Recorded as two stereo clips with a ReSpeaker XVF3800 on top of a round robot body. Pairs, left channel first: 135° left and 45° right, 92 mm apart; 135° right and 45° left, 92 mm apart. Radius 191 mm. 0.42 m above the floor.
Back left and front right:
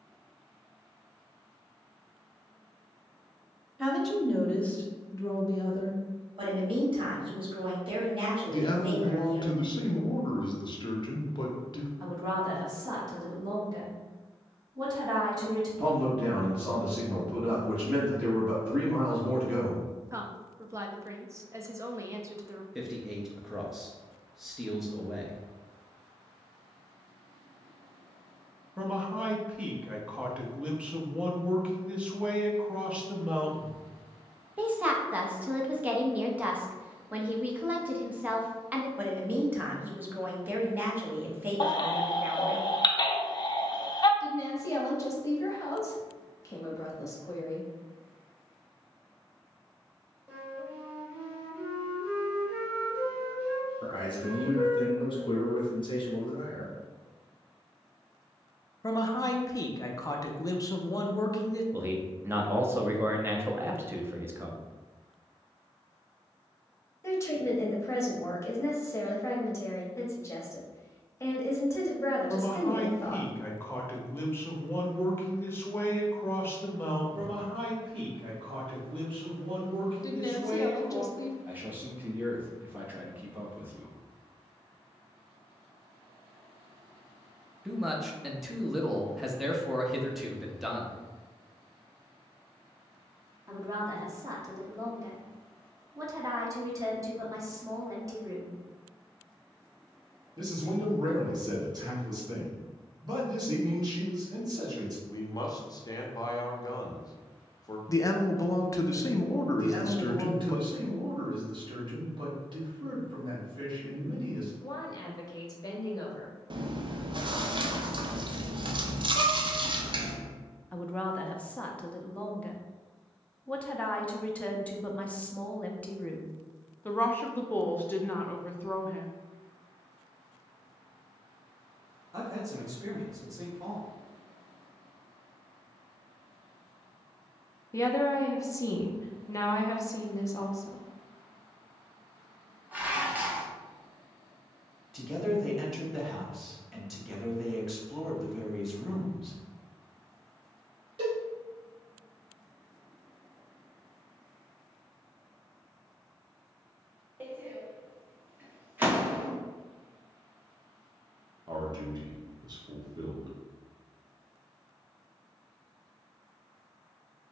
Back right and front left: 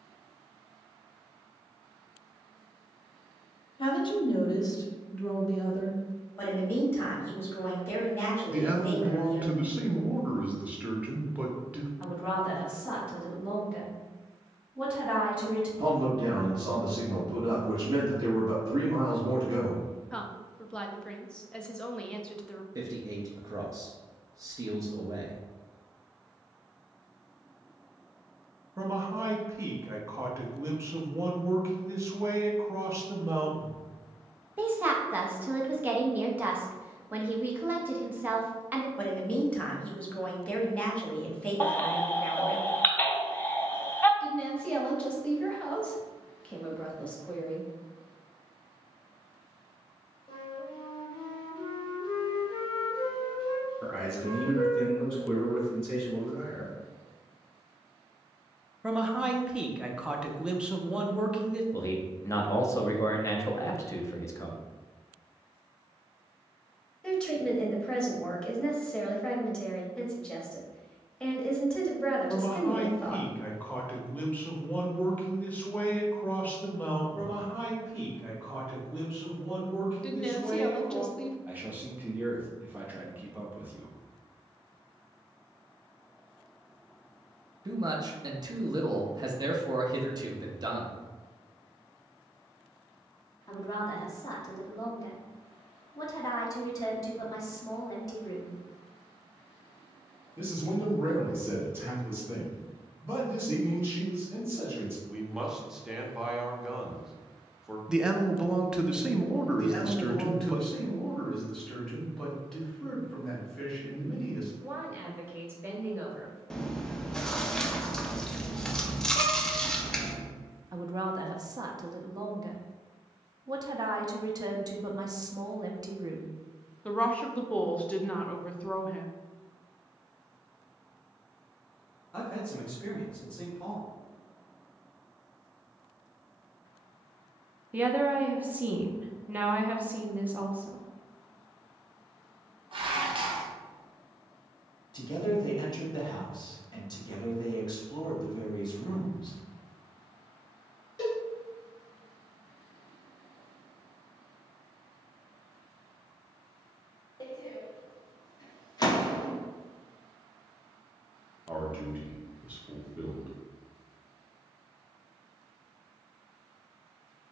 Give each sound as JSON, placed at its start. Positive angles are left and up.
{"t": 3.8, "sound": "a woman speaking", "azimuth_deg": -130, "distance_m": 1.2}
{"t": 6.4, "sound": "a woman speaking", "azimuth_deg": -70, "distance_m": 1.8}
{"t": 8.5, "sound": "a man speaking", "azimuth_deg": 115, "distance_m": 1.0}
{"t": 12.0, "sound": "a woman speaking", "azimuth_deg": -25, "distance_m": 1.7}
{"t": 15.8, "sound": "a man speaking", "azimuth_deg": 30, "distance_m": 1.2}
{"t": 20.1, "sound": "a woman speaking", "azimuth_deg": -65, "distance_m": 0.8}
{"t": 22.8, "sound": "a man speaking", "azimuth_deg": 40, "distance_m": 0.8}
{"t": 28.8, "sound": "a man speaking", "azimuth_deg": 20, "distance_m": 1.0}
{"t": 34.6, "sound": "a woman speaking", "azimuth_deg": 5, "distance_m": 0.9}
{"t": 39.0, "sound": "a woman speaking", "azimuth_deg": -80, "distance_m": 1.1}
{"t": 41.6, "sound": "a baby crying", "azimuth_deg": 160, "distance_m": 0.7}
{"t": 44.2, "sound": "a woman speaking", "azimuth_deg": 160, "distance_m": 1.2}
{"t": 50.3, "sound": "a flute", "azimuth_deg": -115, "distance_m": 1.5}
{"t": 53.8, "sound": "a man speaking", "azimuth_deg": 130, "distance_m": 1.3}
{"t": 58.8, "sound": "a man speaking", "azimuth_deg": 120, "distance_m": 0.8}
{"t": 61.7, "sound": "a man speaking", "azimuth_deg": -95, "distance_m": 0.8}
{"t": 67.0, "sound": "a woman speaking", "azimuth_deg": 155, "distance_m": 1.3}
{"t": 72.3, "sound": "a man speaking", "azimuth_deg": 170, "distance_m": 1.1}
{"t": 77.2, "sound": "a man speaking", "azimuth_deg": -25, "distance_m": 1.3}
{"t": 80.0, "sound": "a woman speaking", "azimuth_deg": 150, "distance_m": 0.8}
{"t": 81.5, "sound": "a man speaking", "azimuth_deg": 0, "distance_m": 1.2}
{"t": 87.7, "sound": "a man speaking", "azimuth_deg": 40, "distance_m": 1.0}
{"t": 93.5, "sound": "a woman speaking", "azimuth_deg": -90, "distance_m": 1.4}
{"t": 100.4, "sound": "a man speaking", "azimuth_deg": -15, "distance_m": 2.0}
{"t": 105.1, "sound": "a man speaking", "azimuth_deg": 125, "distance_m": 0.9}
{"t": 107.9, "sound": "a man speaking", "azimuth_deg": 120, "distance_m": 0.8}
{"t": 109.6, "sound": "a man speaking", "azimuth_deg": -50, "distance_m": 1.8}
{"t": 114.6, "sound": "a woman speaking", "azimuth_deg": 105, "distance_m": 1.3}
{"t": 116.5, "sound": "chewing", "azimuth_deg": -55, "distance_m": 0.6}
{"t": 119.2, "sound": "a violin", "azimuth_deg": -10, "distance_m": 0.8}
{"t": 120.7, "sound": "a woman speaking", "azimuth_deg": 65, "distance_m": 0.8}
{"t": 126.8, "sound": "a woman speaking", "azimuth_deg": 170, "distance_m": 0.8}
{"t": 132.1, "sound": "a man speaking", "azimuth_deg": -65, "distance_m": 1.0}
{"t": 137.7, "sound": "a woman speaking", "azimuth_deg": 105, "distance_m": 0.8}
{"t": 142.7, "sound": "dishes clattering", "azimuth_deg": 25, "distance_m": 0.9}
{"t": 144.9, "sound": "a man speaking", "azimuth_deg": -135, "distance_m": 1.4}
{"t": 151.0, "sound": "a cowbell", "azimuth_deg": -85, "distance_m": 1.3}
{"t": 157.2, "sound": "a door slam", "azimuth_deg": -110, "distance_m": 0.9}
{"t": 161.5, "sound": "a man speaking", "azimuth_deg": -25, "distance_m": 1.0}